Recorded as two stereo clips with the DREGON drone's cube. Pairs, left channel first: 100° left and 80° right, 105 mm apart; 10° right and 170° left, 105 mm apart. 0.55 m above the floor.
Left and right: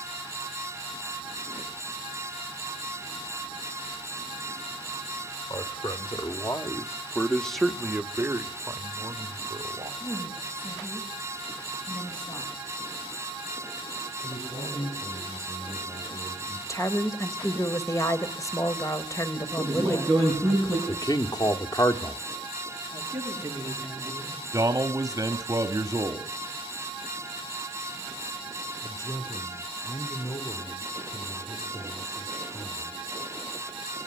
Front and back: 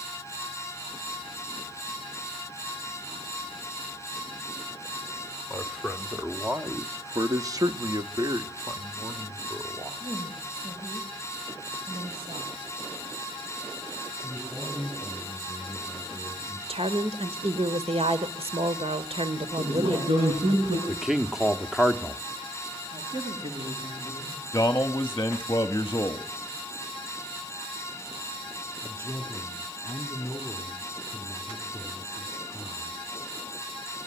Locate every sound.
5.5 s a man speaking: 80° left, 1.7 m; by 9.9 s 130° right, 2.5 m
10.0 s a woman speaking: 145° left, 4.5 m
14.2 s a man speaking: 75° left, 7.5 m
16.7 s a woman speaking: 160° left, 1.8 m
19.6 s a man speaking: 175° right, 7 m
20.9 s a man speaking: 85° left, 1.1 m
22.9 s a man speaking: 150° right, 8 m
24.5 s a man speaking: 50° right, 1.0 m
28.8 s a man speaking: 55° left, 1.9 m